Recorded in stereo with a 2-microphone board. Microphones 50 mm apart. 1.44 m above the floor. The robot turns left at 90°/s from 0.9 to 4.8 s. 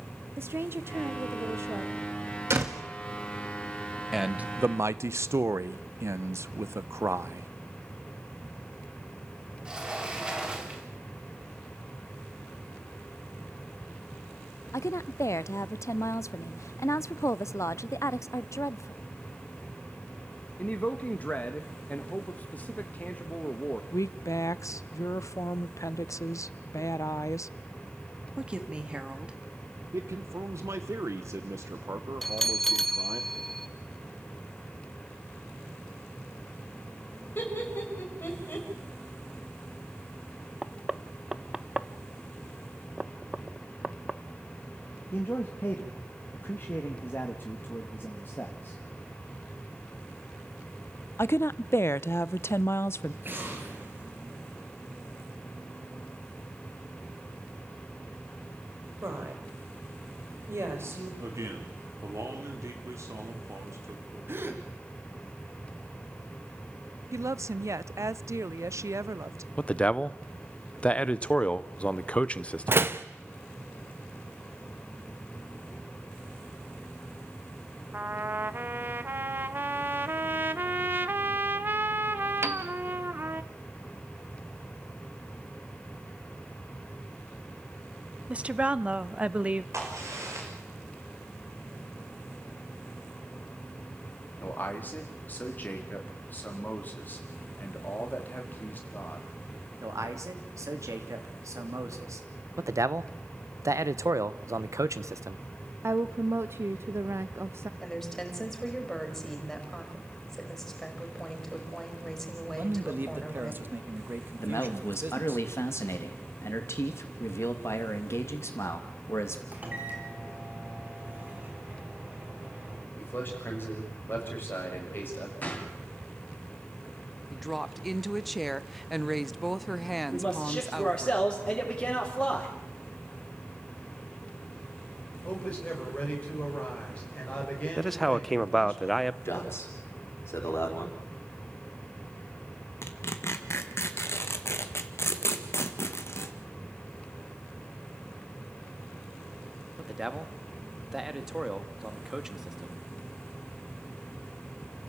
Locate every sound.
0.4 s a woman speaking: 55° right, 1.3 m; by 2.1 s 160° right, 1.3 m
2.5 s a door slam: 55° right (ahead or behind), 4.5 m; by 2.8 s 85° right, 4.5 m
4.1 s a man speaking: 5° right, 0.8 m; by 7.5 s 65° right, 0.8 m
9.7 s a sliding door: 15° right (ahead or behind), 3.5 m
14.7 s a woman speaking: 75° left (ahead or behind), 0.5 m
20.6 s a man speaking: 30° left (ahead or behind), 1.4 m
23.9 s a woman speaking: 85° left, 0.6 m
28.4 s a woman speaking: 15° right (ahead or behind), 2.5 m
29.9 s a man speaking: 65° right (ahead or behind), 1.1 m
32.2 s a bell: 10° left (ahead or behind), 1.1 m
37.4 s laughter: 45° left (ahead or behind), 6.5 m
40.6 s knocking: 10° right (ahead or behind), 0.8 m
45.1 s a man speaking: 40° left (ahead or behind), 1.8 m
51.2 s a woman speaking: 55° left (ahead or behind), 0.6 m
53.2 s an explosion: 40° right (ahead or behind), 4.5 m
59.0 s a woman speaking: 60° right (ahead or behind), 5.5 m
61.2 s a man speaking: 70° right (ahead or behind), 4.5 m
64.3 s a gasp: 50° right (ahead or behind), 2.5 m
67.1 s a woman speaking: 70° right (ahead or behind), 0.6 m
69.6 s a man speaking: 20° left (ahead or behind), 0.7 m
72.7 s a door slam: 50° right (ahead or behind), 1.0 m
77.9 s a trumpet: 45° right (ahead or behind), 0.8 m
82.4 s a piano: 55° right (ahead or behind), 1.9 m
88.3 s a woman speaking: 25° right (ahead or behind), 0.9 m
89.7 s a crack: 70° right (ahead or behind), 6 m
94.4 s a man speaking: 40° left (ahead or behind), 4 m
99.8 s a man speaking: 75° right (ahead or behind), 3 m
102.6 s a man speaking: 80° right, 1.0 m
105.8 s a woman speaking: 55° right (ahead or behind), 0.8 m
107.8 s a woman speaking: 5° left (ahead or behind), 5 m
112.5 s a man speaking: 45° right (ahead or behind), 1.5 m
114.4 s a man speaking: 55° left (ahead or behind), 2.5 m
119.5 s a microwave: 30° right (ahead or behind), 3.5 m
123.0 s a man speaking: 45° left (ahead or behind), 7 m
125.4 s a gunshot: 30° left (ahead or behind), 3 m
127.3 s a woman speaking: 5° left (ahead or behind), 0.8 m
130.1 s a man speaking: 15° left (ahead or behind), 4 m
135.2 s a man speaking: 30° left (ahead or behind), 6.5 m
137.8 s a man speaking: 10° left (ahead or behind), 0.8 m
139.2 s a man speaking: 55° left (ahead or behind), 4 m
142.8 s tearing paper: 55° left (ahead or behind), 1.8 m
149.8 s a man speaking: 10° right (ahead or behind), 1.9 m